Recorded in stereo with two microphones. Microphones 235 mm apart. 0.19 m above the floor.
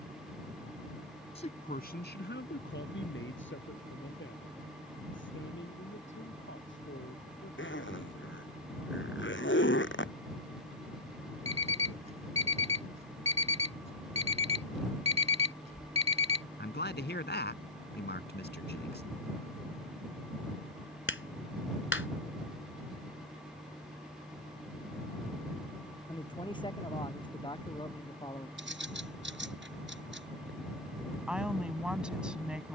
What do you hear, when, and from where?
1.4 s a man speaking: 25° left (ahead or behind); by 7.5 s 55° left (ahead or behind)
7.6 s a zipper: 55° left (ahead or behind)
11.4 s an alarm clock: 25° right (ahead or behind)
16.6 s a man speaking: 45° left (ahead or behind)
21.1 s a clap: 60° left (ahead or behind)
26.1 s a man speaking: 20° left (ahead or behind)
28.6 s a bird: 50° right (ahead or behind)
31.3 s a woman speaking: 5° right (ahead or behind)